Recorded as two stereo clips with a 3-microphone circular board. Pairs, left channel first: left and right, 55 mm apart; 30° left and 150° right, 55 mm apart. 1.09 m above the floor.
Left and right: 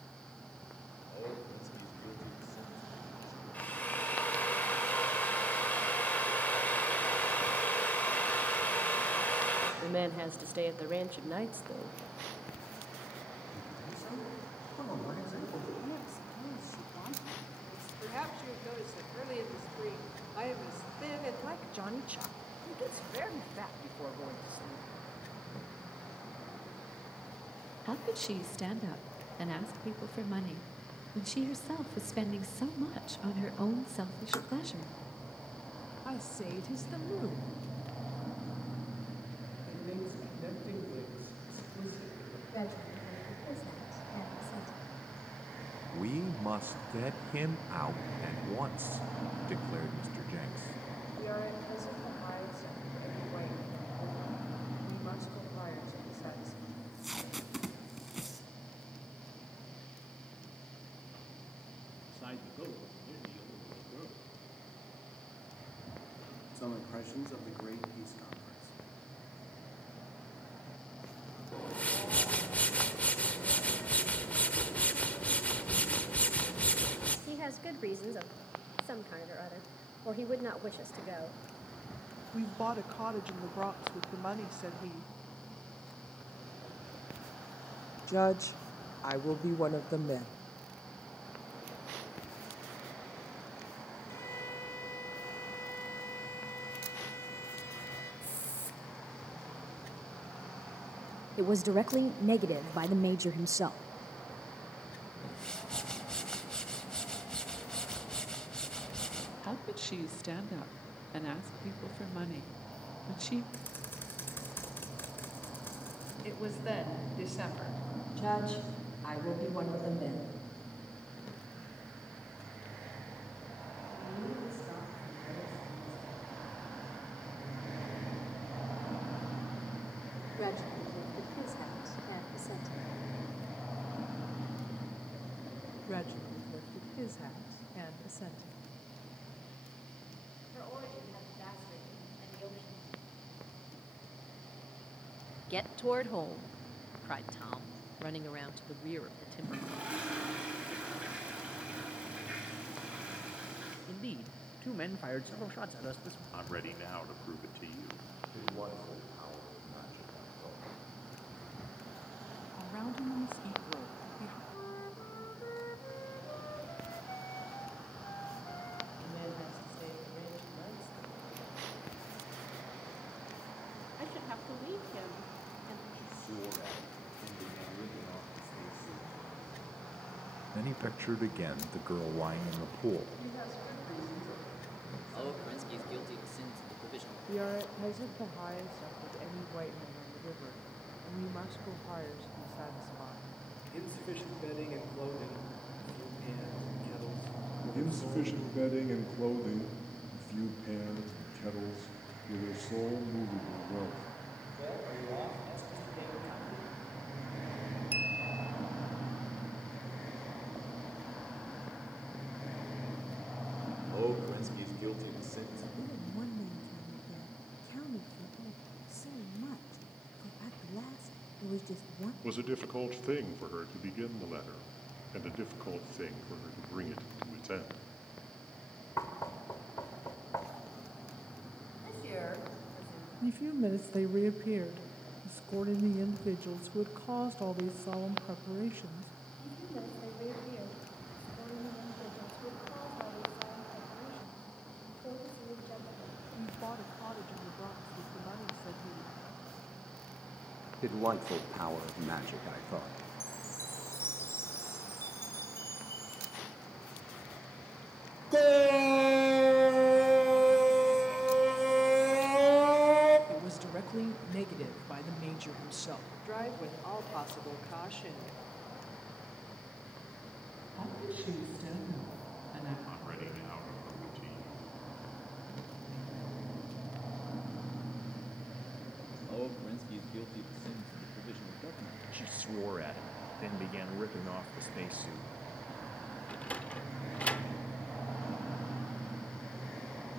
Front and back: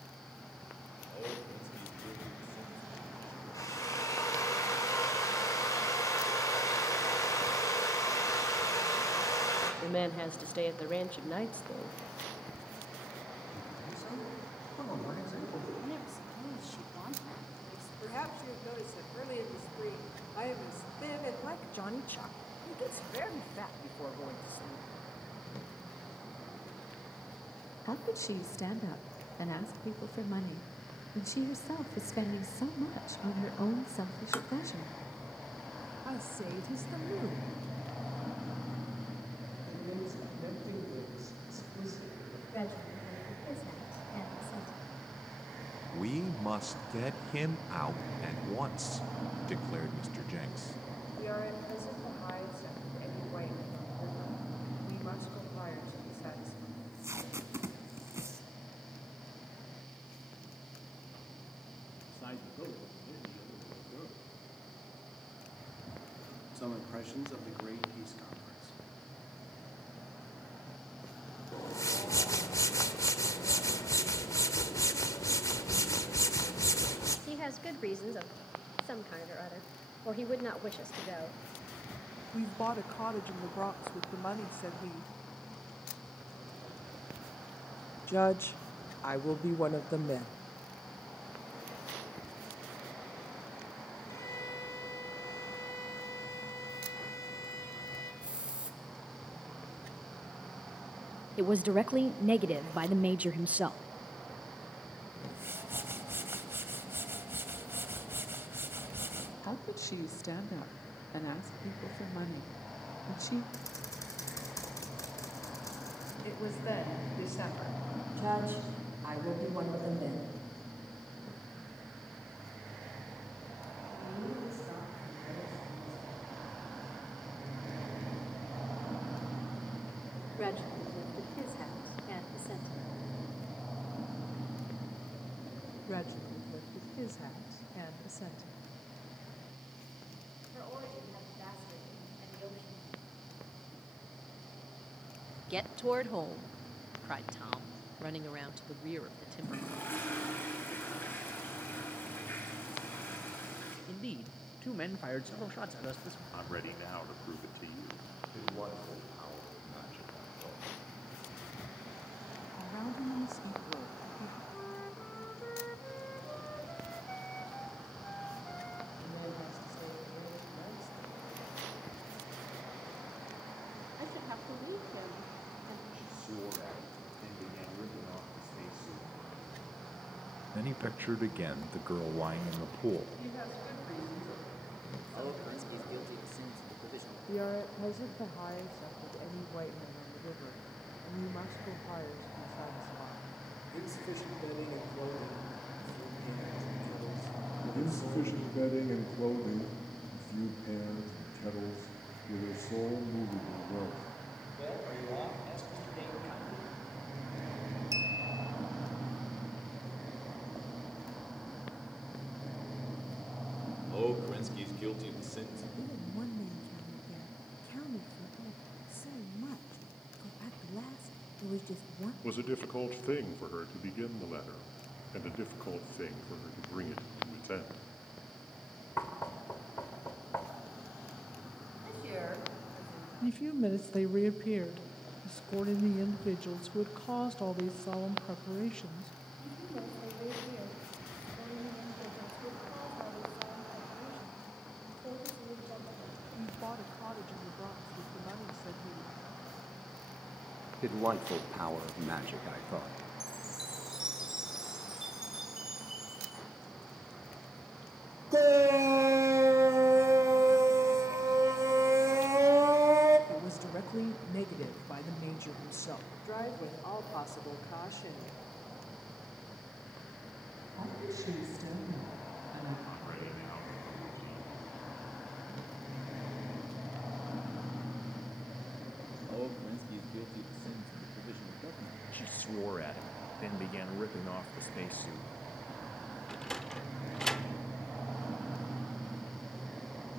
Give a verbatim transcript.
The man has to stay at the ranch at nights, though. Perhaps you've noticed that early in the spring, I am as thin and like Johnny Chuck. He gets very fat before going to sleep. How could she stand up and ask people for money when she herself is spending so much on her own selfish pleasure? I say it is the moon. We must get him out at once, declared Mister Jenks. We are in prison for hides and any way. We must go higher to be satisfied. Inside the boat, some impressions of the Great Peace Conference. Good reasons of some kind or other, or he would not wish us to go. We've bought a cottage in the Bronx with the money, said he. Judge, I will be one of the men. It was directly negative by the Major himself. How could she stand up and ask people for money when she... It was then, December. Judge, I will be one of the men. Gradually lifted his hat and assented. Reginald lifted his hat and assented. Get toward home, cried Tom, running around to the rear of the timber. Indeed, two men fired several shots at us this morning. I'm ready now to prove it to you. It was the power of magic. Around him on the steep road. I should have to leave him. Then he pictured again the girl lying in the pool. All of Kerensky is guilty of sins of the provisional. We are at present the highest of any white man on the river, and we must go higher to be satisfied. Insufficient bedding and clothing, few pans and kettles. Insufficient bedding and clothing, few pans and kettles, with a soul movable wealth. Well, are you off? Oh, Kerensky is guilty of the sins. Even one man can again. Counted for him so much. For at the last, there was just one. It was a difficult thing for her to begin the letter, and a difficult thing for her to bring it to its end. In a few minutes, they reappeared, escorting the individuals who had caused all these solemn preparations. Delightful power of magic, I thought. It was directly negative by the Major himself. Drive with all possible caution. How did she stand up? And I'm not ready now for routine. Oh, Kerensky is guilty of the sins of the provisional government. She swore at him, then began ripping off the spacesuit.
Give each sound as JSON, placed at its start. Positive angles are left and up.
{"t": 1.1, "sound": "a man speaking", "azimuth_deg": 75, "distance_m": 4.5}
{"t": 3.5, "sound": "a drill", "azimuth_deg": 30, "distance_m": 5.5}
{"t": 9.8, "sound": "a woman speaking", "azimuth_deg": -35, "distance_m": 1.2}
{"t": 13.5, "sound": "a man speaking", "azimuth_deg": 55, "distance_m": 8.5}
{"t": 15.8, "sound": "a woman speaking", "azimuth_deg": 120, "distance_m": 2.5}
{"t": 18.0, "sound": "a woman speaking", "azimuth_deg": -15, "distance_m": 3.0}
{"t": 21.4, "sound": "a man speaking", "azimuth_deg": -25, "distance_m": 1.3}
{"t": 27.9, "sound": "a woman speaking", "azimuth_deg": 10, "distance_m": 1.5}
{"t": 34.3, "sound": "tapping", "azimuth_deg": 80, "distance_m": 1.1}
{"t": 36.0, "sound": "a woman speaking", "azimuth_deg": 170, "distance_m": 1.3}
{"t": 39.7, "sound": "a man speaking", "azimuth_deg": -140, "distance_m": 6.5}
{"t": 42.5, "sound": "a woman speaking", "azimuth_deg": 80, "distance_m": 7.5}
{"t": 45.9, "sound": "a man speaking", "azimuth_deg": -60, "distance_m": 0.8}
{"t": 51.2, "sound": "a woman speaking", "azimuth_deg": 70, "distance_m": 6.5}
{"t": 56.8, "sound": "tape being pulled", "azimuth_deg": -175, "distance_m": 2.0}
{"t": 62.0, "sound": "a man speaking", "azimuth_deg": -10, "distance_m": 2.0}
{"t": 66.5, "sound": "a man speaking", "azimuth_deg": 130, "distance_m": 2.5}
{"t": 71.5, "sound": "a whoosh", "azimuth_deg": 30, "distance_m": 1.8}
{"t": 77.3, "sound": "a woman speaking", "azimuth_deg": -45, "distance_m": 1.3}
{"t": 82.3, "sound": "a woman speaking", "azimuth_deg": -20, "distance_m": 1.0}
{"t": 88.1, "sound": "a woman speaking", "azimuth_deg": 70, "distance_m": 0.5}
{"t": 94.1, "sound": "a violin", "azimuth_deg": 55, "distance_m": 7.5}
{"t": 98.2, "sound": "a hiss", "azimuth_deg": 140, "distance_m": 1.3}
{"t": 101.4, "sound": "a woman speaking", "azimuth_deg": -85, "distance_m": 0.6}
{"t": 105.2, "sound": "a whoosh", "azimuth_deg": 165, "distance_m": 2.5}
{"t": 109.4, "sound": "a woman speaking", "azimuth_deg": 15, "distance_m": 1.3}
{"t": 113.5, "sound": "typing on a keyboard", "azimuth_deg": 40, "distance_m": 3.5}
{"t": 116.2, "sound": "a woman speaking", "azimuth_deg": -5, "distance_m": 5.5}
{"t": 118.2, "sound": "a woman speaking", "azimuth_deg": 165, "distance_m": 8.0}
{"t": 123.9, "sound": "a man speaking", "azimuth_deg": -125, "distance_m": 8.0}
{"t": 130.4, "sound": "a woman speaking", "azimuth_deg": 85, "distance_m": 3.5}
{"t": 135.9, "sound": "a woman speaking", "azimuth_deg": 50, "distance_m": 1.5}
{"t": 140.5, "sound": "a woman speaking", "azimuth_deg": 160, "distance_m": 6.0}
{"t": 145.5, "sound": "a woman speaking", "azimuth_deg": 145, "distance_m": 0.6}
{"t": 149.4, "sound": "a toilet flushing", "azimuth_deg": -20, "distance_m": 7.0}
{"t": 153.9, "sound": "a man speaking", "azimuth_deg": 75, "distance_m": 0.6}
{"t": 156.3, "sound": "a man speaking", "azimuth_deg": 50, "distance_m": 2.0}
{"t": 158.3, "sound": "a man speaking", "azimuth_deg": -65, "distance_m": 6.0}
{"t": 162.6, "sound": "a woman speaking", "azimuth_deg": 35, "distance_m": 1.7}
{"t": 164.5, "sound": "a flute", "azimuth_deg": 95, "distance_m": 2.0}
{"t": 169.0, "sound": "a woman speaking", "azimuth_deg": 40, "distance_m": 6.0}
{"t": 174.0, "sound": "a woman speaking", "azimuth_deg": -140, "distance_m": 3.0}
{"t": 175.9, "sound": "a man speaking", "azimuth_deg": 140, "distance_m": 3.0}
{"t": 180.5, "sound": "a man speaking", "azimuth_deg": -110, "distance_m": 1.0}
{"t": 183.2, "sound": "a woman speaking", "azimuth_deg": 85, "distance_m": 7.5}
{"t": 185.1, "sound": "a man speaking", "azimuth_deg": 175, "distance_m": 2.0}
{"t": 187.3, "sound": "a woman speaking", "azimuth_deg": 5, "distance_m": 0.9}
{"t": 193.7, "sound": "a man speaking", "azimuth_deg": 30, "distance_m": 4.0}
{"t": 197.7, "sound": "a man speaking", "azimuth_deg": 0, "distance_m": 2.0}
{"t": 204.6, "sound": "a man speaking", "azimuth_deg": -45, "distance_m": 7.0}
{"t": 207.9, "sound": "a clink", "azimuth_deg": -145, "distance_m": 0.7}
{"t": 213.9, "sound": "a man speaking", "azimuth_deg": -65, "distance_m": 4.0}
{"t": 215.8, "sound": "a woman speaking", "azimuth_deg": 75, "distance_m": 1.3}
{"t": 222.2, "sound": "a man speaking", "azimuth_deg": -20, "distance_m": 1.7}
{"t": 229.0, "sound": "knocking", "azimuth_deg": 75, "distance_m": 2.5}
{"t": 231.8, "sound": "a woman speaking", "azimuth_deg": 145, "distance_m": 6.5}
{"t": 233.2, "sound": "a woman speaking", "azimuth_deg": -45, "distance_m": 1.2}
{"t": 239.4, "sound": "a woman speaking", "azimuth_deg": 155, "distance_m": 5.0}
{"t": 246.3, "sound": "a woman speaking", "azimuth_deg": 140, "distance_m": 0.8}
{"t": 250.8, "sound": "a man speaking", "azimuth_deg": -100, "distance_m": 1.3}
{"t": 253.2, "sound": "a chime", "azimuth_deg": 130, "distance_m": 5.5}
{"t": 258.3, "sound": "a shout", "azimuth_deg": -175, "distance_m": 2.0}
{"t": 263.3, "sound": "a woman speaking", "azimuth_deg": 0, "distance_m": 1.7}
{"t": 266.2, "sound": "a woman speaking", "azimuth_deg": 20, "distance_m": 2.5}
{"t": 270.8, "sound": "a woman speaking", "azimuth_deg": -155, "distance_m": 7.0}
{"t": 272.9, "sound": "a man speaking", "azimuth_deg": 0, "distance_m": 8.0}
{"t": 279.3, "sound": "a man speaking", "azimuth_deg": 165, "distance_m": 1.4}
{"t": 282.1, "sound": "a man speaking", "azimuth_deg": -30, "distance_m": 1.0}
{"t": 286.3, "sound": "a sliding door", "azimuth_deg": 95, "distance_m": 0.7}